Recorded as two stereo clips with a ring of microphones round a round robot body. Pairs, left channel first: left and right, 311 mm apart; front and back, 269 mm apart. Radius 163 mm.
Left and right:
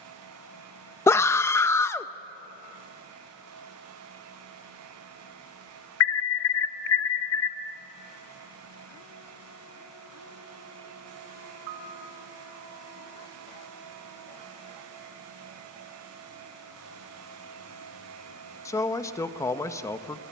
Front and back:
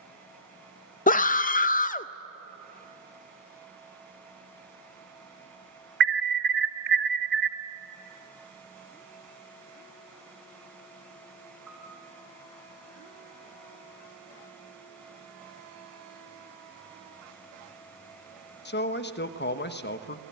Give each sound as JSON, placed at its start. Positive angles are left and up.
{"t": 1.1, "sound": "a scream", "azimuth_deg": 15, "distance_m": 0.5}
{"t": 6.0, "sound": "an alarm", "azimuth_deg": 130, "distance_m": 1.1}
{"t": 11.7, "sound": "a piano", "azimuth_deg": -95, "distance_m": 2.5}
{"t": 18.6, "sound": "a man speaking", "azimuth_deg": 15, "distance_m": 1.2}